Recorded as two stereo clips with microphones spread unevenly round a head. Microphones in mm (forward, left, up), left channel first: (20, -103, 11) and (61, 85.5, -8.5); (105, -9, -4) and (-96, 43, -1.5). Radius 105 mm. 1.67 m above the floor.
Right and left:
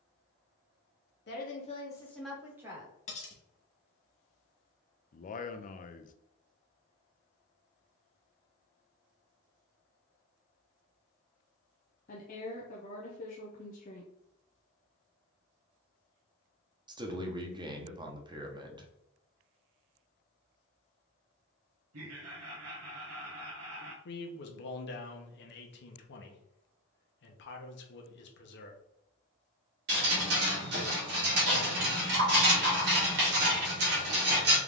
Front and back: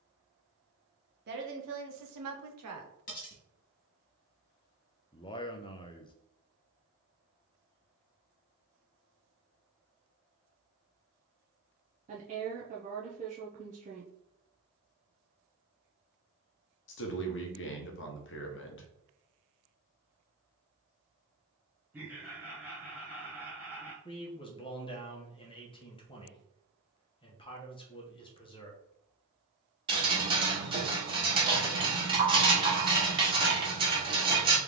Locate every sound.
1.3 s a woman speaking: 145° right, 0.9 m; by 2.9 s 150° left, 1.4 m
3.1 s cutlery clinking: 60° right, 1.6 m
5.1 s a man speaking: 75° right, 0.5 m
12.1 s a woman speaking: 140° right, 0.6 m
16.9 s a man speaking: 10° left, 1.0 m
21.9 s laughter: 85° left, 0.9 m
24.1 s a man speaking: 80° right, 0.9 m
29.9 s dripping: 105° left, 1.8 m